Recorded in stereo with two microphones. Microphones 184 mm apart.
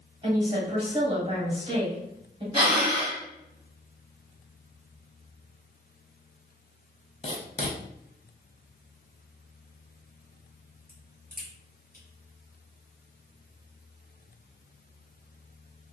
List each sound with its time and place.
0.2 s a woman speaking: 35° right (ahead or behind), 1.7 m
2.5 s breathing: 30° right (ahead or behind), 2.0 m
7.2 s writing: 40° left (ahead or behind), 0.7 m
10.9 s a crack: 60° right (ahead or behind), 1.9 m